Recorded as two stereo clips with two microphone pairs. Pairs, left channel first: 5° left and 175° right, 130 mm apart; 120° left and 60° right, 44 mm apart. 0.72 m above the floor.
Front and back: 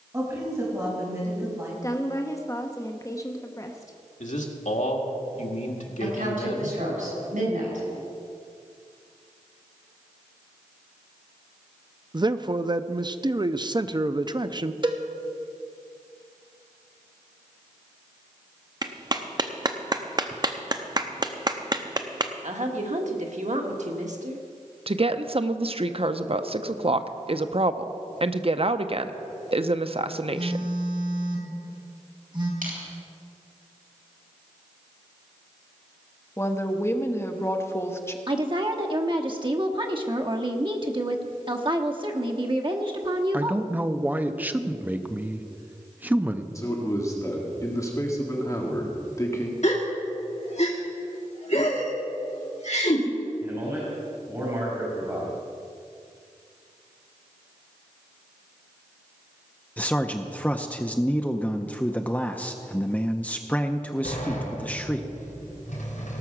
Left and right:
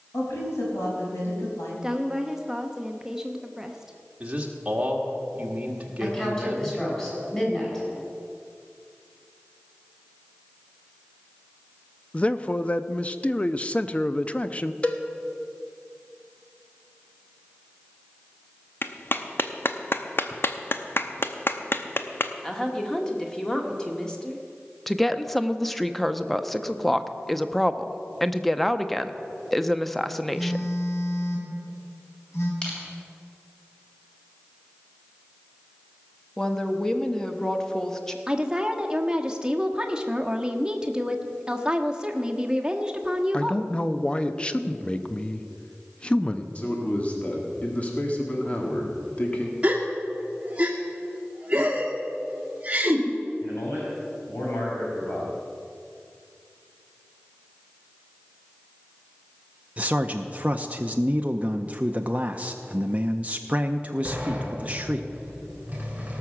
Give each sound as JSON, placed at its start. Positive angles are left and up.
{"t": 0.1, "sound": "a woman speaking", "azimuth_deg": 115, "distance_m": 4.5}
{"t": 1.8, "sound": "a woman speaking", "azimuth_deg": -5, "distance_m": 0.9}
{"t": 4.2, "sound": "a man speaking", "azimuth_deg": 0, "distance_m": 1.8}
{"t": 6.0, "sound": "a woman speaking", "azimuth_deg": -170, "distance_m": 6.0}
{"t": 12.1, "sound": "a man speaking", "azimuth_deg": 160, "distance_m": 0.5}
{"t": 14.8, "sound": "a cowbell", "azimuth_deg": 165, "distance_m": 1.2}
{"t": 18.8, "sound": "a clap", "azimuth_deg": 135, "distance_m": 0.7}
{"t": 22.4, "sound": "a woman speaking", "azimuth_deg": -170, "distance_m": 1.7}
{"t": 24.9, "sound": "a woman speaking", "azimuth_deg": -155, "distance_m": 0.6}
{"t": 30.3, "sound": "a phone buzzing", "azimuth_deg": 130, "distance_m": 3.5}
{"t": 32.6, "sound": "crushing", "azimuth_deg": -175, "distance_m": 3.0}
{"t": 36.4, "sound": "a woman speaking", "azimuth_deg": 55, "distance_m": 1.0}
{"t": 38.3, "sound": "a woman speaking", "azimuth_deg": -135, "distance_m": 1.2}
{"t": 43.3, "sound": "a man speaking", "azimuth_deg": 130, "distance_m": 0.6}
{"t": 46.5, "sound": "a man speaking", "azimuth_deg": 65, "distance_m": 1.9}
{"t": 49.6, "sound": "a gasp", "azimuth_deg": -5, "distance_m": 2.0}
{"t": 53.4, "sound": "a man speaking", "azimuth_deg": 120, "distance_m": 5.0}
{"t": 59.8, "sound": "a man speaking", "azimuth_deg": -70, "distance_m": 0.5}
{"t": 64.0, "sound": "a sliding door", "azimuth_deg": -10, "distance_m": 4.0}